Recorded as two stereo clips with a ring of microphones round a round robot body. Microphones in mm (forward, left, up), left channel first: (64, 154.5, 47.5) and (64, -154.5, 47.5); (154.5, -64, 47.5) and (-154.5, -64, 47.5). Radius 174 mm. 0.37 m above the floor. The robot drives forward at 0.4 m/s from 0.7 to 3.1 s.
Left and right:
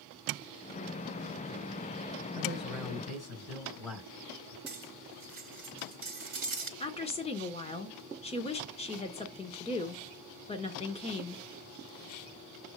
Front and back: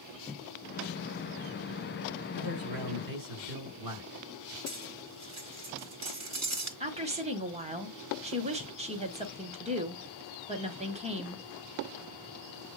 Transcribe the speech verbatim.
around the base of Bill Black. After sitting a while, she wished she had something to do, but nothing came.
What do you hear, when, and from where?
2.4 s a man speaking: straight behind, 4.5 m
4.7 s cutlery clinking: 145° right, 2.5 m
6.8 s a woman speaking: 135° left, 1.4 m